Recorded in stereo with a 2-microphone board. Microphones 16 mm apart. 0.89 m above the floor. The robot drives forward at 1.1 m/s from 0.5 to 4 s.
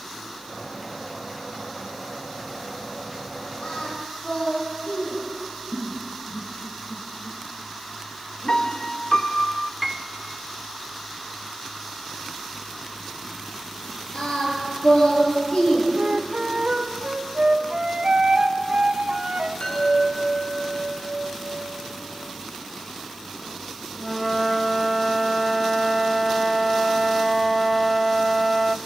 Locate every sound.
3.6 s singing: 75° left (ahead or behind), 7.5 m
5.7 s a giggle: 85° left, 7.5 m
8.5 s a piano: 60° left (ahead or behind), 0.7 m
9.8 s a piano: 5° right (ahead or behind), 1.8 m
14.1 s singing: 80° left, 10 m
15.9 s a flute: 70° right (ahead or behind), 1.3 m
19.6 s a chime: 75° left (ahead or behind), 9.5 m
24.0 s a flute: centre (ahead or behind), 0.7 m